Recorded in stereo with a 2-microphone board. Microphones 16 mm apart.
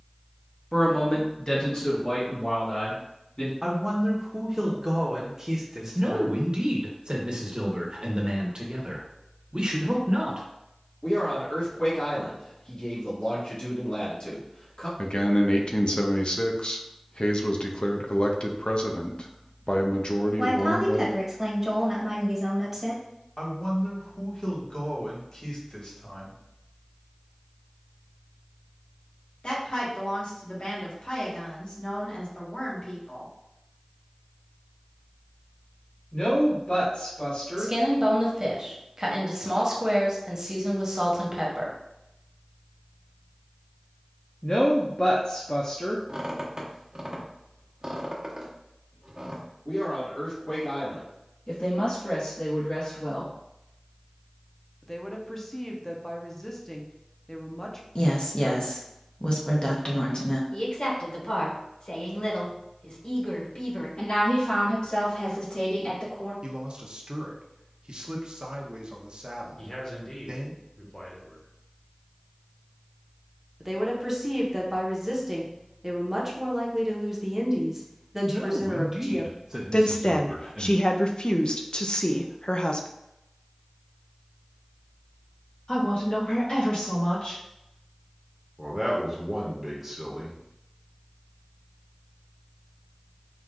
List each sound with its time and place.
0.7 s a man speaking: 35° left (ahead or behind), 0.7 m; by 3.5 s 55° left (ahead or behind), 2.5 m
3.6 s a man speaking: 25° right (ahead or behind), 0.9 m
6.0 s a man speaking: 60° right (ahead or behind), 1.0 m
11.0 s a man speaking: 75° left (ahead or behind), 1.8 m
15.0 s a man speaking: 75° left (ahead or behind), 0.6 m
20.4 s a woman speaking: 10° right (ahead or behind), 1.1 m
23.4 s a man speaking: 55° left (ahead or behind), 1.6 m
29.4 s a woman speaking: 90° left, 1.4 m
36.1 s a woman speaking: 90° left, 2 m
37.6 s a woman speaking: 25° right (ahead or behind), 1.2 m
44.4 s a woman speaking: 50° left (ahead or behind), 0.6 m
46.1 s a squeak: 40° right (ahead or behind), 0.9 m
49.6 s a man speaking: 85° left, 1.8 m
51.5 s a woman speaking: 75° left (ahead or behind), 1.7 m
54.8 s a woman speaking: 20° left (ahead or behind), 0.7 m
58.0 s a woman speaking: 60° left (ahead or behind), 1.0 m
60.5 s a woman speaking: 65° left (ahead or behind), 1.3 m
64.0 s a woman speaking: 80° left, 2 m
66.4 s a man speaking: 60° right (ahead or behind), 0.8 m
69.6 s a man speaking: 45° left (ahead or behind), 1.4 m
73.6 s a woman speaking: 10° right (ahead or behind), 1.0 m
78.3 s a man speaking: 20° right (ahead or behind), 0.6 m
79.7 s a woman speaking: 65° left (ahead or behind), 0.5 m
85.7 s a woman speaking: 75° left (ahead or behind), 1.7 m
88.6 s a man speaking: 10° right (ahead or behind), 0.8 m